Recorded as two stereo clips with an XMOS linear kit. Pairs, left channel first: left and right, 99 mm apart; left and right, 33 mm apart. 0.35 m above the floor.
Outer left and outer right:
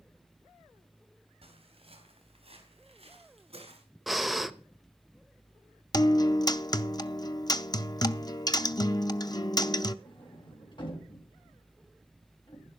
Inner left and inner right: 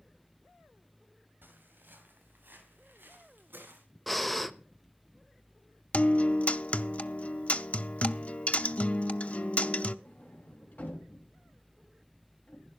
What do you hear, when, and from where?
1.4 s footsteps: 75° right (ahead or behind), 4.5 m; by 3.9 s 80° right, 6 m
4.1 s breathing: centre (ahead or behind), 0.7 m
5.9 s a guitar: 40° left (ahead or behind), 0.6 m
10.1 s a sliding door: 55° left (ahead or behind), 3 m